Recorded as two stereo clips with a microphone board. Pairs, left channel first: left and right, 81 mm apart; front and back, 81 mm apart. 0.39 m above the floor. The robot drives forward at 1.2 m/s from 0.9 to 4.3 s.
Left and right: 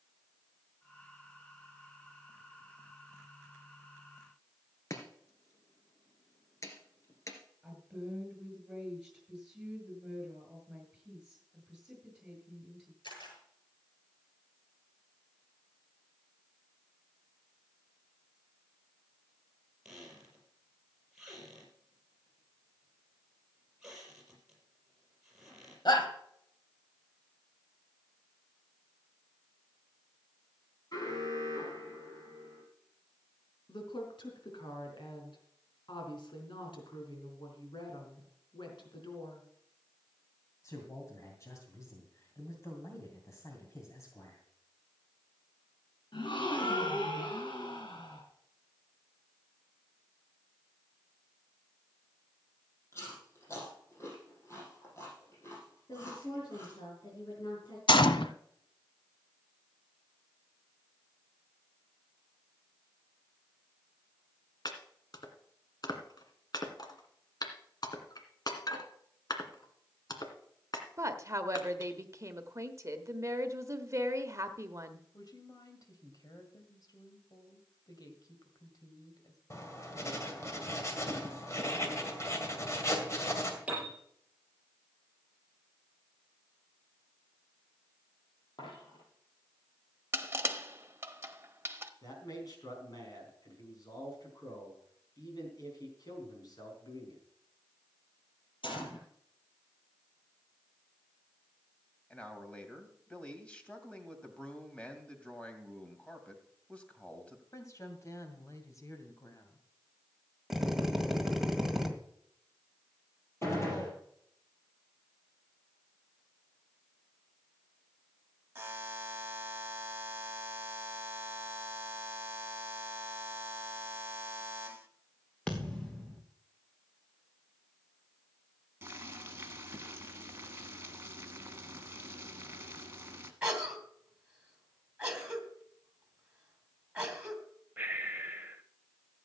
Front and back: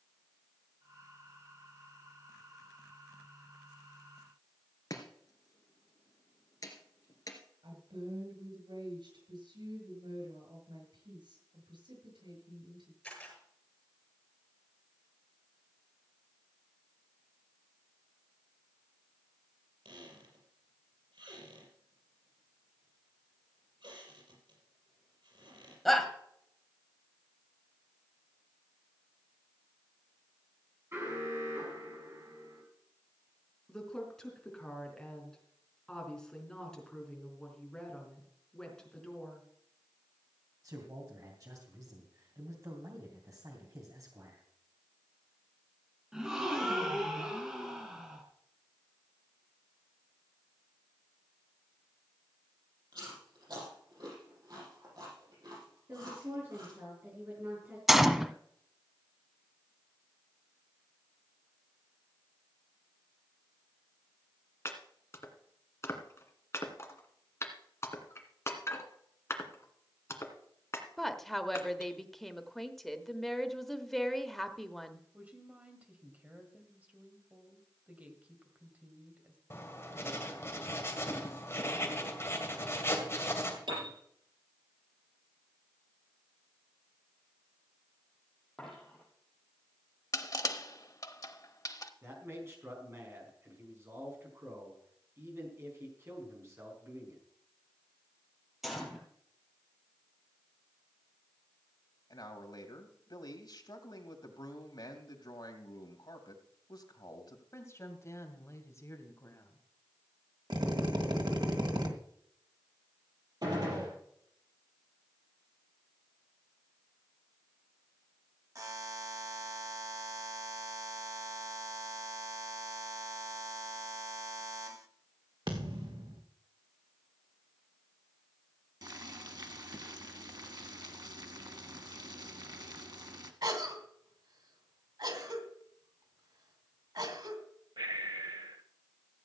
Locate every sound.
4.9 s chopping: 40° left, 2.5 m
7.6 s a woman speaking: 175° right, 8 m
13.0 s a camera shutter: 75° left, 7.5 m
19.9 s a squeak: 175° right, 5.5 m
25.9 s a shout: 90° left, 2.5 m
30.9 s an alarm: 125° left, 5 m
33.7 s a woman speaking: 80° left, 4 m
40.6 s a man speaking: 140° left, 2.5 m
46.1 s a gasp: 100° left, 2.5 m
52.9 s chewing: 145° left, 6.5 m
55.9 s a woman speaking: 130° left, 5.5 m
57.9 s a gunshot: 95° left, 0.7 m
64.7 s chopping: 55° left, 1.8 m
71.0 s a woman speaking: 85° right, 1.1 m
75.1 s a woman speaking: 110° left, 2.5 m
79.5 s writing: 50° left, 2 m
83.7 s a piano: 165° right, 6 m
88.6 s a dropped coin: 85° left, 5 m
90.1 s crushing: 35° right, 0.9 m
92.0 s a man speaking: 125° left, 4.5 m
98.6 s a gunshot: 90° left, 2.5 m
102.1 s a man speaking: 15° left, 2 m
107.5 s a woman speaking: 45° left, 2.5 m
110.5 s a drill: 175° right, 1.7 m
113.4 s a gunshot: 145° left, 5 m
118.5 s a buzzer: 145° right, 1.0 m
125.5 s a thud: 170° left, 2.5 m
128.8 s boiling: 150° right, 1.2 m
133.4 s a cough: 165° right, 3 m
137.8 s breathing: 155° right, 0.6 m